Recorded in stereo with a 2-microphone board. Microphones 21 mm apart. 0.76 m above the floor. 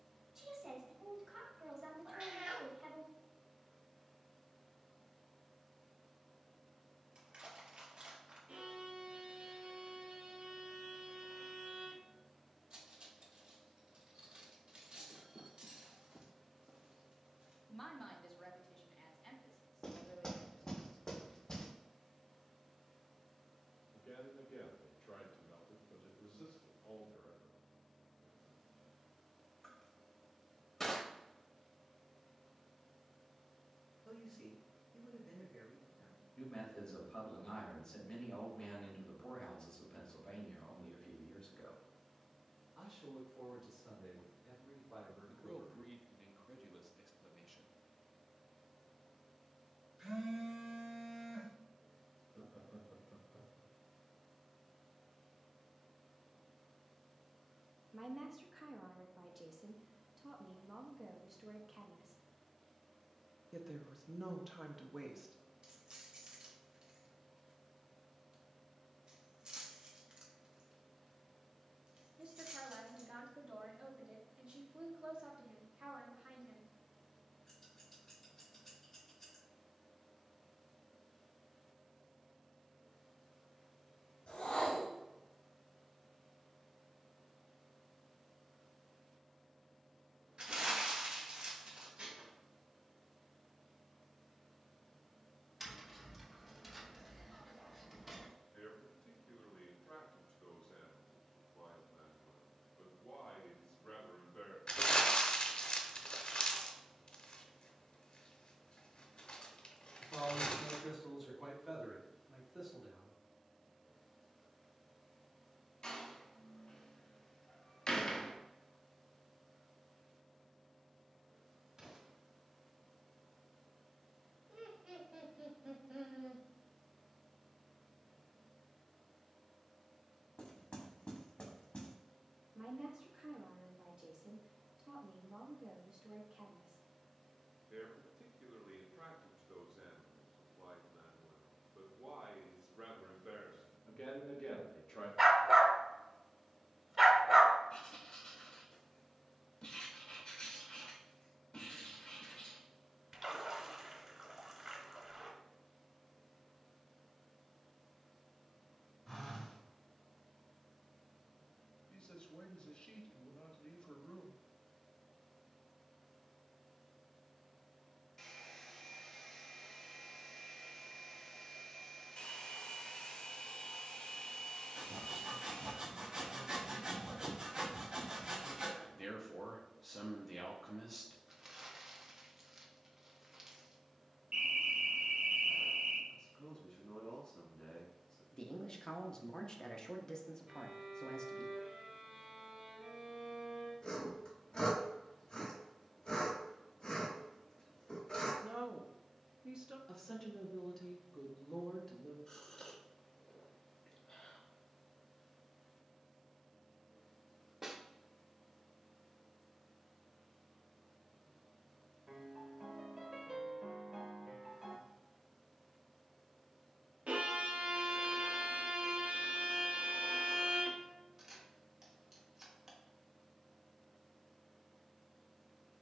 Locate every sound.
0.3 s a woman speaking: 25° right (ahead or behind), 1.3 m
2.0 s a cat meowing: 60° right (ahead or behind), 1.0 m
7.2 s crushing: 75° right (ahead or behind), 1.9 m
8.5 s a violin: 85° right, 0.8 m
12.7 s cutlery clinking: 55° right (ahead or behind), 0.9 m
15.8 s a drawer: 80° right, 2 m
17.7 s a woman speaking: 15° left (ahead or behind), 0.7 m
19.8 s knocking: 30° left (ahead or behind), 1.1 m
23.9 s a man speaking: 45° left (ahead or behind), 1.5 m
29.6 s crushing: 25° left (ahead or behind), 1.0 m
34.0 s a man speaking: 5° left (ahead or behind), 1.2 m
36.4 s a man speaking: 40° left (ahead or behind), 1.3 m
42.8 s a man speaking: 5° right (ahead or behind), 1.2 m
45.3 s a man speaking: centre (ahead or behind), 0.5 m
50.0 s a phone buzzing: 30° right (ahead or behind), 1.4 m
52.3 s laughter: 10° left (ahead or behind), 0.6 m
57.9 s a woman speaking: 5° right (ahead or behind), 0.5 m
63.5 s a woman speaking: 10° right (ahead or behind), 0.6 m
65.6 s keys jangling: 45° right (ahead or behind), 0.8 m
72.2 s a woman speaking: 65° right (ahead or behind), 1.1 m
77.5 s scissors: 15° left (ahead or behind), 1.6 m
84.3 s a whoosh: 80° left, 1.4 m
90.4 s crumpling: 65° right (ahead or behind), 1.8 m
92.0 s dishes clattering: 80° right, 1.4 m
95.6 s tapping: 5° right (ahead or behind), 0.9 m
98.5 s a man speaking: 55° left (ahead or behind), 2.0 m
104.7 s crumpling: 55° left (ahead or behind), 0.6 m
110.0 s a man speaking: 5° right (ahead or behind), 1.4 m
115.8 s a door slam: 40° left (ahead or behind), 0.7 m
121.8 s an explosion: 35° right (ahead or behind), 1.7 m
124.5 s laughter: 35° right (ahead or behind), 1.2 m
130.4 s knocking: 60° left (ahead or behind), 0.9 m
132.6 s a woman speaking: 40° right (ahead or behind), 1.3 m
137.7 s a man speaking: 20° right (ahead or behind), 0.6 m
143.9 s a man speaking: 45° left (ahead or behind), 1.0 m
145.2 s a dog barking: 20° right (ahead or behind), 0.7 m
147.7 s writing: 50° left (ahead or behind), 1.4 m
153.1 s a splash: 30° right (ahead or behind), 0.8 m
159.1 s a phone buzzing: 10° left (ahead or behind), 1.1 m
161.9 s a man speaking: 55° left (ahead or behind), 0.7 m
168.2 s a hair dryer: 15° left (ahead or behind), 0.6 m
172.2 s a hair dryer: 75° left (ahead or behind), 0.8 m
174.8 s sawing: 45° right (ahead or behind), 2.0 m
178.8 s a man speaking: 5° left (ahead or behind), 0.6 m
181.3 s crumpling: 20° right (ahead or behind), 0.8 m
184.3 s an alarm: 60° right (ahead or behind), 0.7 m
186.1 s a man speaking: 35° left (ahead or behind), 1.2 m
188.3 s a man speaking: 35° left (ahead or behind), 0.6 m
190.5 s a violin: 60° right (ahead or behind), 1.8 m
193.8 s sawing: 45° left (ahead or behind), 1.5 m
198.4 s a woman speaking: 40° right (ahead or behind), 0.6 m
199.9 s a woman speaking: 20° left (ahead or behind), 0.8 m
202.3 s a gasp: 30° left (ahead or behind), 1.0 m
207.6 s a snare drum: 25° right (ahead or behind), 0.6 m
212.1 s a piano: 30° right (ahead or behind), 0.9 m
217.1 s a violin: 80° right, 0.5 m
221.2 s a camera shutter: 20° right (ahead or behind), 1.0 m